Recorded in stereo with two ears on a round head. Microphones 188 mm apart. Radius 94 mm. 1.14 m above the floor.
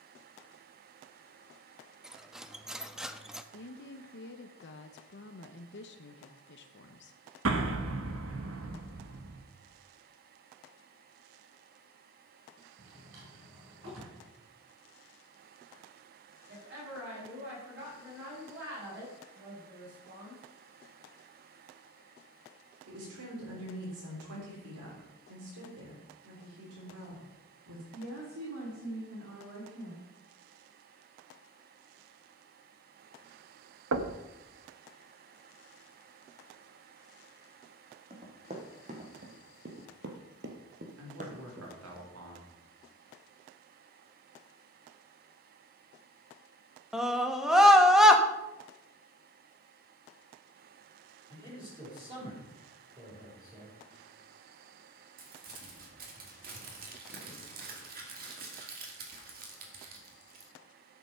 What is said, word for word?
The Indian created gods Brahma and Vishnu have fish forms. If ever I knew, I'd forgotten and I'm glad of it, was the response. It was trimmed underneath some twenty feet up and stood there like a huge umbrella. With yes, he wants me and I like him. Ah! It is still summer.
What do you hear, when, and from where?
2.0 s cutlery clinking: centre (ahead or behind), 0.6 m
3.5 s a woman speaking: 55° left (ahead or behind), 0.8 m
7.5 s an explosion: 70° right (ahead or behind), 1.4 m
12.8 s a drawer: 65° right (ahead or behind), 5.5 m
16.5 s a woman speaking: 55° right (ahead or behind), 6 m
22.9 s a woman speaking: 85° right, 3.5 m
27.9 s a woman speaking: 75° right (ahead or behind), 3 m
33.9 s knocking: 75° right (ahead or behind), 1.0 m
38.1 s running footsteps: 30° right (ahead or behind), 3.5 m; by 42.0 s 25° right (ahead or behind), 3 m
41.0 s a man speaking: 75° right (ahead or behind), 3.5 m
46.9 s a scream: 5° right (ahead or behind), 1.5 m
51.3 s a man speaking: 20° right (ahead or behind), 3.5 m
55.2 s crumpling: 45° right (ahead or behind), 2.5 m